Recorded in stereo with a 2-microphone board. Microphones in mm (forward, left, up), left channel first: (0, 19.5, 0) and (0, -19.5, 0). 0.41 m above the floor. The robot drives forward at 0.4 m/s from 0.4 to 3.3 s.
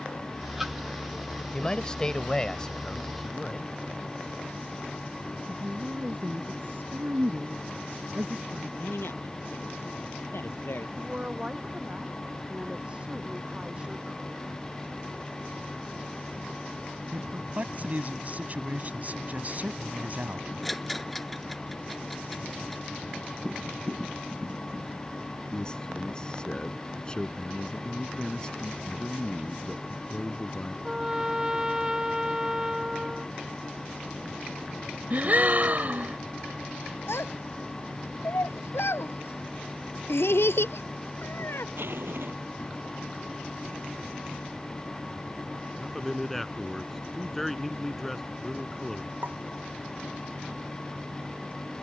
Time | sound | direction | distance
1.5 | a man speaking | 20° left (ahead or behind) | ?
5.5 | a woman speaking | 55° right (ahead or behind) | ?
8.8 | a man speaking | 80° left | ?
11.0 | a woman speaking | 30° right (ahead or behind) | ?
17.1 | a man speaking | 45° right (ahead or behind) | ?
20.6 | a rattle | centre (ahead or behind) | ?
25.5 | a man speaking | 20° left (ahead or behind) | ?
30.9 | a trumpet | 20° right (ahead or behind) | ?
35.1 | a gasp | 45° right (ahead or behind) | ?
37.1 | a child speaking | 85° left | ?
41.8 | a zipper | 65° right (ahead or behind) | ?
45.8 | a man speaking | 5° left (ahead or behind) | ?
49.2 | a pop | 50° right (ahead or behind) | ?